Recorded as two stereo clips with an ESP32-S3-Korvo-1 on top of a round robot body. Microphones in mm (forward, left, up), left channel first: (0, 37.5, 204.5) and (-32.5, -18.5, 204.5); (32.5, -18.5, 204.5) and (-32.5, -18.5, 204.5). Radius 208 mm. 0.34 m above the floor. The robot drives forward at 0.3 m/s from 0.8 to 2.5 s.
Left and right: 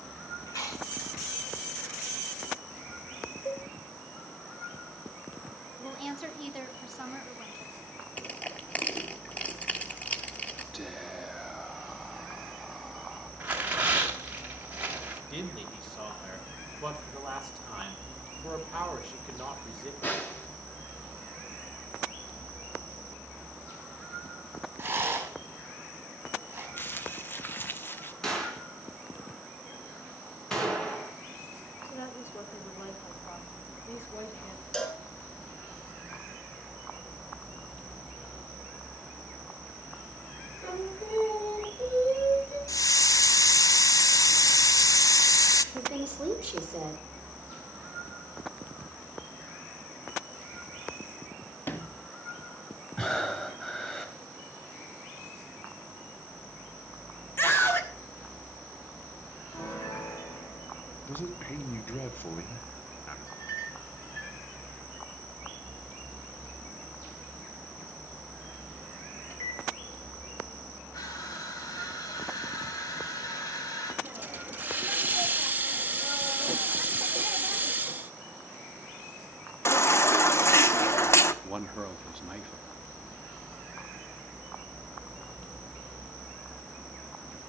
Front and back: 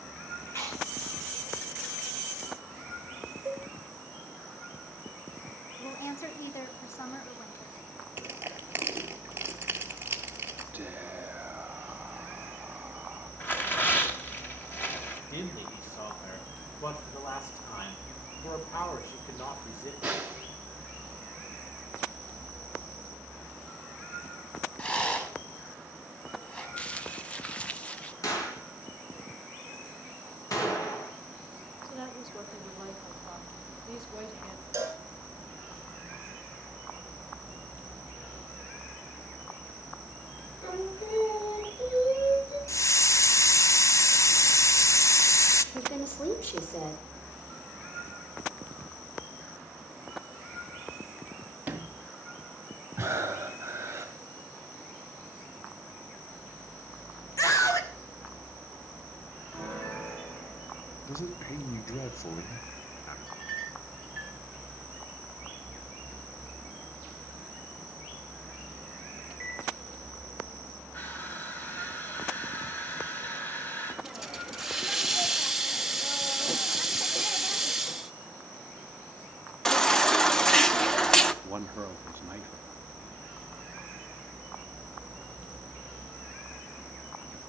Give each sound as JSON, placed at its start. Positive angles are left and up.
{"t": 0.5, "sound": "chewing", "azimuth_deg": 50, "distance_m": 5.5}
{"t": 3.5, "sound": "a cowbell", "azimuth_deg": 115, "distance_m": 4.0}
{"t": 5.8, "sound": "a woman speaking", "azimuth_deg": -30, "distance_m": 1.8}
{"t": 8.2, "sound": "crushing", "azimuth_deg": 125, "distance_m": 2.0}
{"t": 10.7, "sound": "whispering", "azimuth_deg": 150, "distance_m": 1.2}
{"t": 13.4, "sound": "tearing paper", "azimuth_deg": -55, "distance_m": 2.0}
{"t": 15.3, "sound": "a man speaking", "azimuth_deg": -30, "distance_m": 1.9}
{"t": 20.0, "sound": "a snare drum", "azimuth_deg": 110, "distance_m": 3.0}
{"t": 24.8, "sound": "a rattle", "azimuth_deg": -65, "distance_m": 4.0}
{"t": 26.8, "sound": "crumpling", "azimuth_deg": 55, "distance_m": 1.2}
{"t": 28.2, "sound": "a gunshot", "azimuth_deg": -20, "distance_m": 4.5}
{"t": 31.9, "sound": "a woman speaking", "azimuth_deg": 95, "distance_m": 2.5}
{"t": 34.7, "sound": "a cowbell", "azimuth_deg": 140, "distance_m": 3.0}
{"t": 40.6, "sound": "singing", "azimuth_deg": 5, "distance_m": 8.5}
{"t": 42.7, "sound": "a hiss", "azimuth_deg": 35, "distance_m": 0.6}
{"t": 45.7, "sound": "a woman speaking", "azimuth_deg": -55, "distance_m": 3.0}
{"t": 51.7, "sound": "a sliding door", "azimuth_deg": 115, "distance_m": 1.5}
{"t": 53.0, "sound": "breathing", "azimuth_deg": 135, "distance_m": 3.0}
{"t": 57.4, "sound": "a scream", "azimuth_deg": 10, "distance_m": 3.0}
{"t": 59.5, "sound": "a piano", "azimuth_deg": 65, "distance_m": 3.5}
{"t": 61.1, "sound": "a man speaking", "azimuth_deg": 10, "distance_m": 1.4}
{"t": 63.3, "sound": "a clink", "azimuth_deg": 90, "distance_m": 4.0}
{"t": 69.3, "sound": "a microwave", "azimuth_deg": 110, "distance_m": 3.5}
{"t": 70.9, "sound": "crushing", "azimuth_deg": 60, "distance_m": 2.5}
{"t": 74.0, "sound": "a hiss", "azimuth_deg": -105, "distance_m": 1.0}
{"t": 79.7, "sound": "a baby crying", "azimuth_deg": 75, "distance_m": 1.0}
{"t": 81.4, "sound": "a man speaking", "azimuth_deg": 170, "distance_m": 0.9}